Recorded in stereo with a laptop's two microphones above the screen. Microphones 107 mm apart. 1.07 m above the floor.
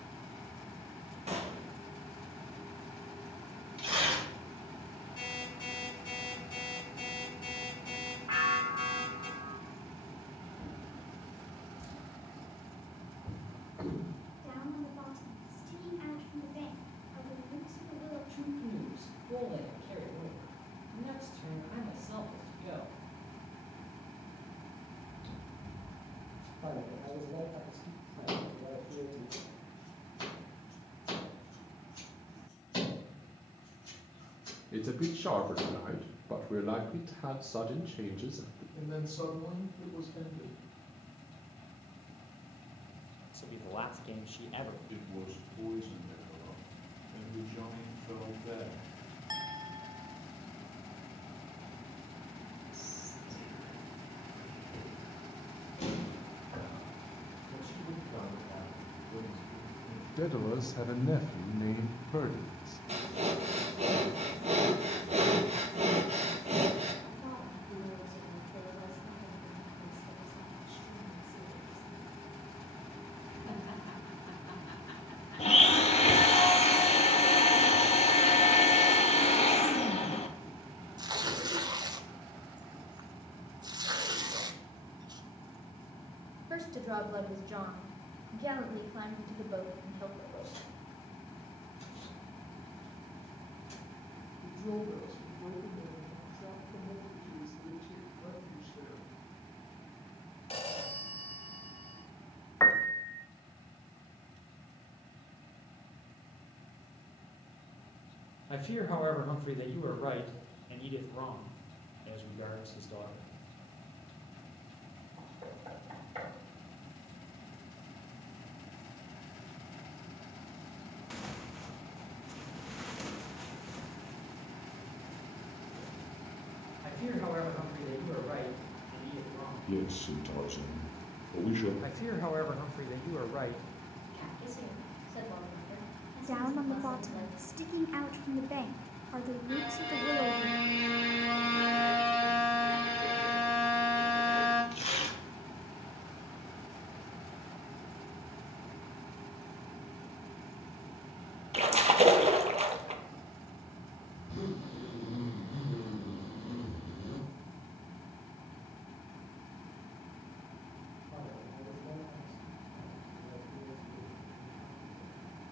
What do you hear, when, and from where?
1.3 s a gunshot: 75° right (ahead or behind), 0.9 m
3.8 s tearing paper: 55° right (ahead or behind), 2.5 m
5.2 s an alarm clock: 40° left (ahead or behind), 3.5 m
8.3 s a bell: 45° right (ahead or behind), 1.0 m
10.6 s a drawer: 25° right (ahead or behind), 2.5 m
14.4 s a woman speaking: 5° right (ahead or behind), 2 m
18.3 s a man speaking: 75° right (ahead or behind), 1.5 m
25.0 s chewing: 65° left (ahead or behind), 3 m
26.6 s a man speaking: 55° right (ahead or behind), 0.7 m
28.3 s scissors: 40° left (ahead or behind), 4 m
34.7 s a man speaking: 10° right (ahead or behind), 0.8 m
38.7 s a woman speaking: 40° left (ahead or behind), 3.5 m
43.3 s a man speaking: 60° left (ahead or behind), 0.5 m
44.9 s a man speaking: 45° right (ahead or behind), 1.9 m
49.3 s a clink: 35° right (ahead or behind), 0.5 m
52.7 s whispering: 80° right, 3 m
55.8 s an explosion: 85° left, 1.7 m
57.5 s a man speaking: 55° left (ahead or behind), 3.5 m
60.2 s a man speaking: 35° left (ahead or behind), 0.6 m
62.9 s breathing: 75° right (ahead or behind), 0.8 m
67.0 s a woman speaking: 35° left (ahead or behind), 4 m
73.2 s laughter: 30° left (ahead or behind), 4 m
75.4 s a blender: 70° left (ahead or behind), 0.7 m
81.0 s tearing paper: 35° right (ahead or behind), 0.5 m
86.5 s a woman speaking: 35° right (ahead or behind), 0.9 m
90.2 s keys jangling: 70° left (ahead or behind), 3.5 m
94.4 s a woman speaking: 10° left (ahead or behind), 1.1 m
100.5 s a phone ringing: 60° left (ahead or behind), 0.8 m
102.6 s a piano: 25° left (ahead or behind), 0.6 m
108.5 s a man speaking: 60° left (ahead or behind), 1.0 m
115.2 s knocking: 80° right, 2.5 m
121.1 s tearing paper: centre (ahead or behind), 0.8 m
126.8 s a man speaking: 15° right (ahead or behind), 1.5 m
129.7 s a man speaking: 80° left, 0.9 m
131.8 s a man speaking: 30° left (ahead or behind), 0.5 m
134.1 s a woman speaking: 75° left (ahead or behind), 2.5 m
136.3 s a woman speaking: 25° right (ahead or behind), 0.6 m
139.5 s a violin: 40° left (ahead or behind), 1.6 m
144.7 s tearing paper: 70° left (ahead or behind), 0.9 m
151.5 s a splash: 70° right (ahead or behind), 0.6 m
154.2 s a zipper: 80° left, 2 m
161.1 s a man speaking: 30° left (ahead or behind), 4 m